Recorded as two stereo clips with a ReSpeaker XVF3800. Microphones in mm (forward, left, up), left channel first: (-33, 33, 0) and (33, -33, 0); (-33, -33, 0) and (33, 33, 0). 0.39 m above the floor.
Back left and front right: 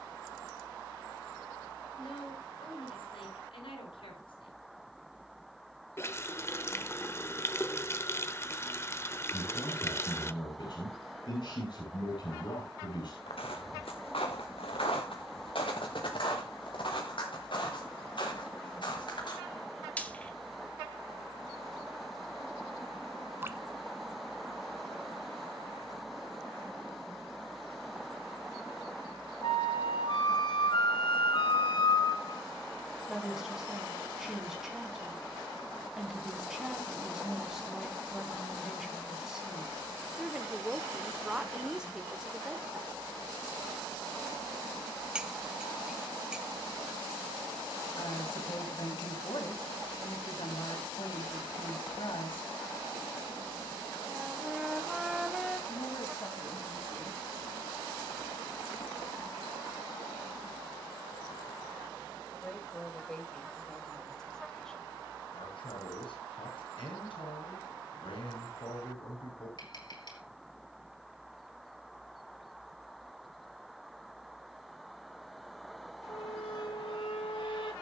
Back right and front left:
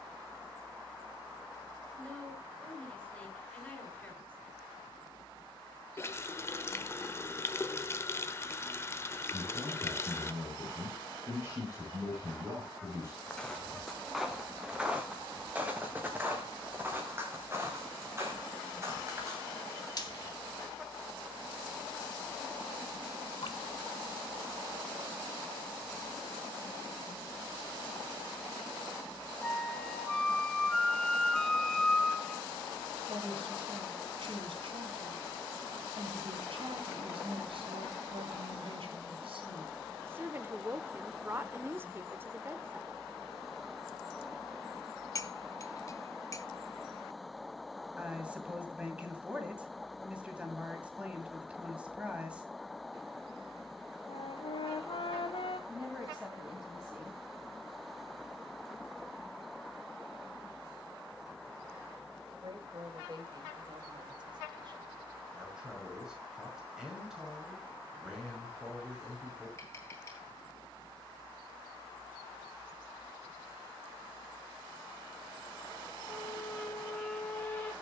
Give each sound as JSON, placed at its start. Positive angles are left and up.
{"t": 1.9, "sound": "a woman speaking", "azimuth_deg": 150, "distance_m": 5.5}
{"t": 6.0, "sound": "a running tap", "azimuth_deg": 180, "distance_m": 0.7}
{"t": 9.3, "sound": "a man speaking", "azimuth_deg": 105, "distance_m": 5.0}
{"t": 13.3, "sound": "footsteps", "azimuth_deg": 145, "distance_m": 1.6}
{"t": 20.0, "sound": "frying", "azimuth_deg": -155, "distance_m": 1.9}
{"t": 23.4, "sound": "dripping", "azimuth_deg": -110, "distance_m": 0.9}
{"t": 29.4, "sound": "a flute", "azimuth_deg": 145, "distance_m": 1.4}
{"t": 33.1, "sound": "a woman speaking", "azimuth_deg": 40, "distance_m": 3.5}
{"t": 40.0, "sound": "a woman speaking", "azimuth_deg": 25, "distance_m": 0.8}
{"t": 45.1, "sound": "cutlery clinking", "azimuth_deg": -120, "distance_m": 0.6}
{"t": 48.0, "sound": "a woman speaking", "azimuth_deg": 120, "distance_m": 2.5}
{"t": 54.1, "sound": "a flute", "azimuth_deg": -130, "distance_m": 1.1}
{"t": 55.7, "sound": "a woman speaking", "azimuth_deg": 125, "distance_m": 2.0}
{"t": 62.3, "sound": "a woman speaking", "azimuth_deg": 55, "distance_m": 1.9}
{"t": 65.3, "sound": "a man speaking", "azimuth_deg": 130, "distance_m": 5.5}
{"t": 69.6, "sound": "tapping", "azimuth_deg": 165, "distance_m": 3.5}
{"t": 76.1, "sound": "a squeak", "azimuth_deg": 155, "distance_m": 2.5}